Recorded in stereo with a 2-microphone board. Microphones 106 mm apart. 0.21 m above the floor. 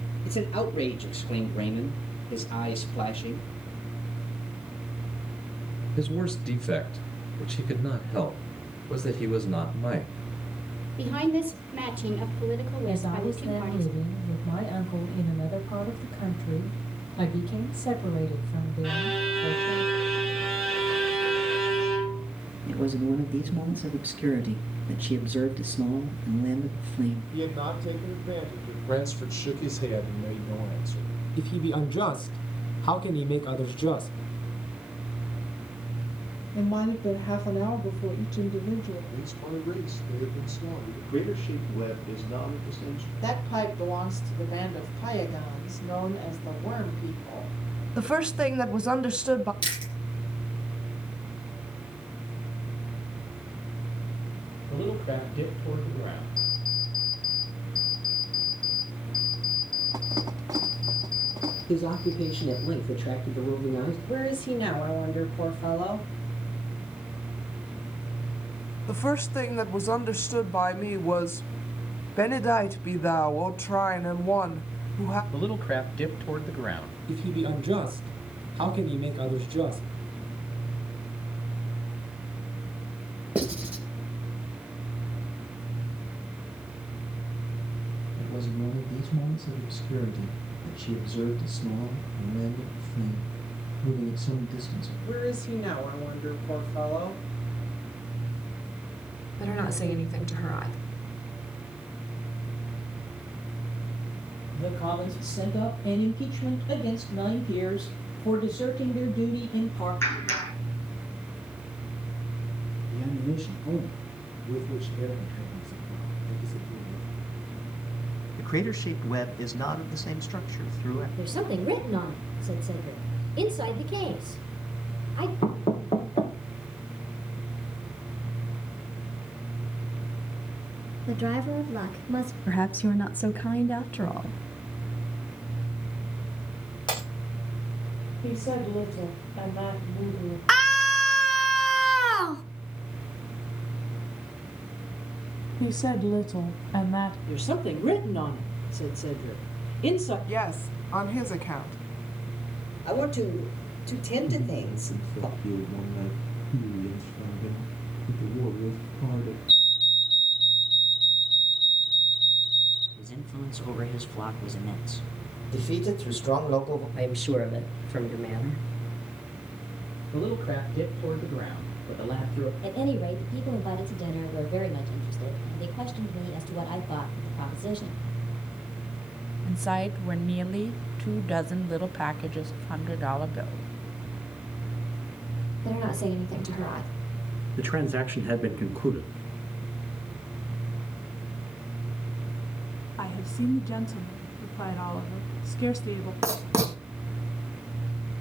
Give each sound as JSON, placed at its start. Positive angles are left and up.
{"t": 0.2, "sound": "a man speaking", "side_deg": 65, "distance_m": 4.0}
{"t": 6.0, "sound": "a man speaking", "side_deg": 5, "distance_m": 4.5}
{"t": 11.0, "sound": "a woman speaking", "side_deg": -15, "distance_m": 4.5}
{"t": 12.9, "sound": "a woman speaking", "side_deg": 45, "distance_m": 6.5}
{"t": 18.8, "sound": "a violin", "side_deg": 0, "distance_m": 3.0}
{"t": 22.7, "sound": "a man speaking", "side_deg": -15, "distance_m": 4.0}
{"t": 27.3, "sound": "a man speaking", "side_deg": -45, "distance_m": 3.5}
{"t": 28.9, "sound": "a man speaking", "side_deg": 30, "distance_m": 5.5}
{"t": 31.4, "sound": "a man speaking", "side_deg": 50, "distance_m": 1.7}
{"t": 36.5, "sound": "a woman speaking", "side_deg": 35, "distance_m": 4.5}
{"t": 39.1, "sound": "a man speaking", "side_deg": 30, "distance_m": 8.0}
{"t": 41.0, "sound": "a man speaking", "side_deg": 60, "distance_m": 5.5}
{"t": 43.2, "sound": "a woman speaking", "side_deg": 35, "distance_m": 6.0}
{"t": 48.0, "sound": "a woman speaking", "side_deg": -10, "distance_m": 1.0}
{"t": 49.6, "sound": "chewing", "side_deg": 45, "distance_m": 6.5}
{"t": 54.7, "sound": "a man speaking", "side_deg": 70, "distance_m": 5.0}
{"t": 56.4, "sound": "an alarm clock", "side_deg": -35, "distance_m": 1.0}
{"t": 61.7, "sound": "a man speaking", "side_deg": 60, "distance_m": 5.0}
{"t": 64.1, "sound": "a woman speaking", "side_deg": 50, "distance_m": 6.0}
{"t": 68.9, "sound": "a woman speaking", "side_deg": 25, "distance_m": 1.0}
{"t": 75.3, "sound": "a man speaking", "side_deg": 10, "distance_m": 1.4}
{"t": 77.1, "sound": "a man speaking", "side_deg": -55, "distance_m": 3.0}
{"t": 83.3, "sound": "writing", "side_deg": -15, "distance_m": 4.5}
{"t": 88.2, "sound": "a man speaking", "side_deg": 45, "distance_m": 6.5}
{"t": 95.0, "sound": "a woman speaking", "side_deg": 45, "distance_m": 8.0}
{"t": 99.4, "sound": "a woman speaking", "side_deg": 25, "distance_m": 3.0}
{"t": 104.5, "sound": "a man speaking", "side_deg": 40, "distance_m": 4.5}
{"t": 110.0, "sound": "a clap", "side_deg": 25, "distance_m": 9.5}
{"t": 112.9, "sound": "a man speaking", "side_deg": 0, "distance_m": 3.0}
{"t": 118.4, "sound": "a man speaking", "side_deg": 35, "distance_m": 2.0}
{"t": 121.2, "sound": "a woman speaking", "side_deg": -45, "distance_m": 3.5}
{"t": 125.4, "sound": "knocking", "side_deg": 70, "distance_m": 2.5}
{"t": 131.1, "sound": "a woman speaking", "side_deg": -30, "distance_m": 3.5}
{"t": 132.5, "sound": "a woman speaking", "side_deg": 15, "distance_m": 1.2}
{"t": 136.9, "sound": "breaking glass", "side_deg": 45, "distance_m": 8.0}
{"t": 138.2, "sound": "a woman speaking", "side_deg": 70, "distance_m": 5.5}
{"t": 140.5, "sound": "a scream", "side_deg": 0, "distance_m": 2.5}
{"t": 145.6, "sound": "a woman speaking", "side_deg": 40, "distance_m": 1.2}
{"t": 147.3, "sound": "a woman speaking", "side_deg": 70, "distance_m": 4.5}
{"t": 150.3, "sound": "a woman speaking", "side_deg": 20, "distance_m": 2.0}
{"t": 152.8, "sound": "a man speaking", "side_deg": 70, "distance_m": 4.5}
{"t": 154.3, "sound": "a man speaking", "side_deg": 75, "distance_m": 5.0}
{"t": 159.5, "sound": "a fire alarm", "side_deg": 15, "distance_m": 6.5}
{"t": 163.0, "sound": "a man speaking", "side_deg": 10, "distance_m": 2.5}
{"t": 165.5, "sound": "a man speaking", "side_deg": 60, "distance_m": 8.0}
{"t": 166.9, "sound": "a man speaking", "side_deg": 0, "distance_m": 3.5}
{"t": 170.1, "sound": "a man speaking", "side_deg": 40, "distance_m": 8.5}
{"t": 172.6, "sound": "a woman speaking", "side_deg": 45, "distance_m": 6.0}
{"t": 179.4, "sound": "a woman speaking", "side_deg": 0, "distance_m": 1.1}
{"t": 185.6, "sound": "a woman speaking", "side_deg": 35, "distance_m": 9.0}
{"t": 187.6, "sound": "a man speaking", "side_deg": -20, "distance_m": 3.0}
{"t": 193.0, "sound": "a woman speaking", "side_deg": 30, "distance_m": 2.0}
{"t": 196.2, "sound": "writing", "side_deg": -25, "distance_m": 3.0}